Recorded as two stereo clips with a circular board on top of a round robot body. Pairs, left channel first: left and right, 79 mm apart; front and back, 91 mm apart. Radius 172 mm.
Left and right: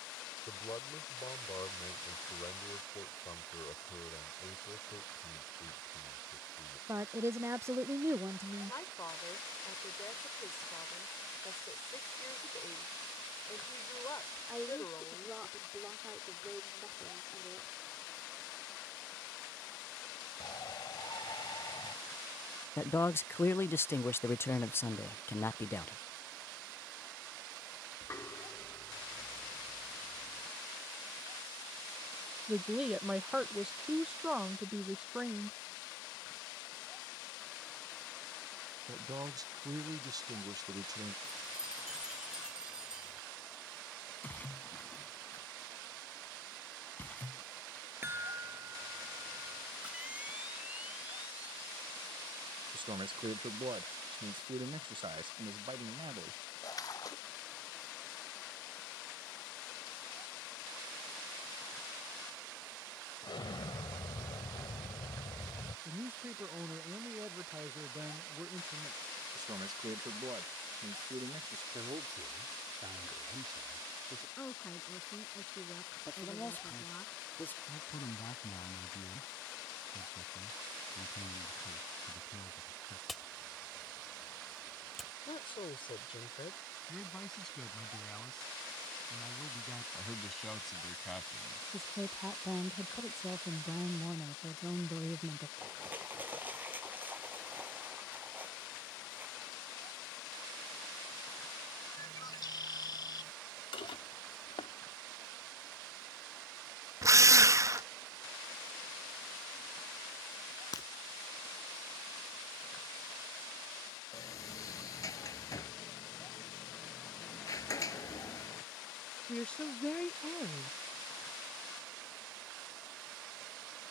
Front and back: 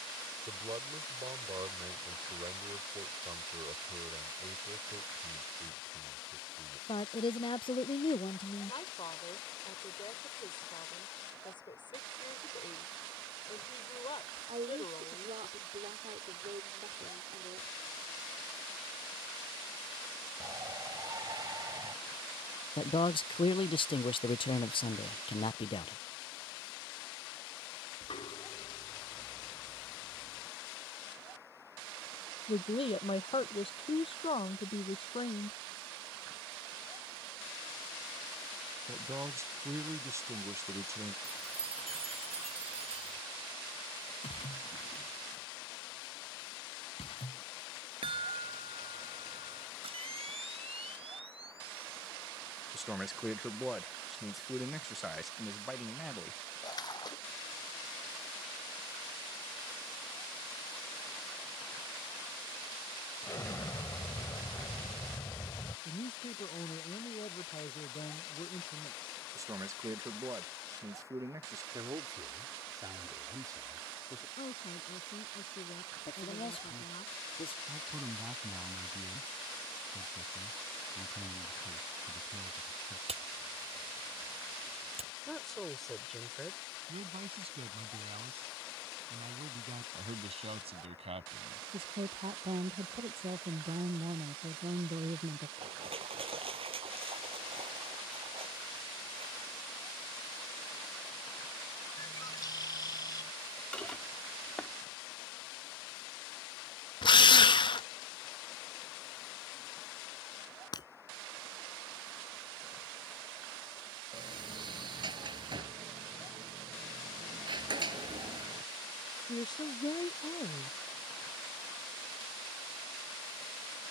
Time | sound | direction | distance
0.5 | a man speaking | 135° left | ?
6.9 | a woman speaking | 30° right | ?
8.7 | a woman speaking | 35° left | ?
14.5 | a woman speaking | 175° right | ?
20.4 | a shout | 130° left | ?
22.8 | a man speaking | 30° left | ?
28.0 | knocking | 30° left | ?
32.5 | a woman speaking | 10° right | ?
38.9 | a man speaking | 125° right | ?
41.2 | a chime | 175° right | ?
44.2 | a splash | 20° left | ?
48.0 | a chime | 155° right | ?
49.8 | a camera shutter | 165° right | ?
52.7 | a man speaking | 90° right | ?
56.6 | a splash | 45° left | ?
63.2 | an explosion | 60° left | ?
65.8 | a man speaking | 25° right | ?
69.3 | a man speaking | 125° right | ?
71.7 | a man speaking | 130° right | ?
74.4 | a woman speaking | 20° left | ?
76.0 | a man speaking | 20° left | ?
77.7 | a man speaking | 110° left | ?
83.1 | a crack | straight behind | ?
85.3 | a woman speaking | 85° left | ?
86.9 | a man speaking | 175° left | ?
90.0 | a man speaking | straight behind | ?
91.7 | a woman speaking | straight behind | ?
95.6 | crushing | 160° right | ?
102.0 | a bird | 50° left | ?
103.7 | dishes clattering | 80° left | ?
107.0 | a drill | 40° right | ?
110.7 | breaking glass | 45° left | ?
114.1 | a sliding door | 140° left | ?
119.3 | a woman speaking | 15° left | ?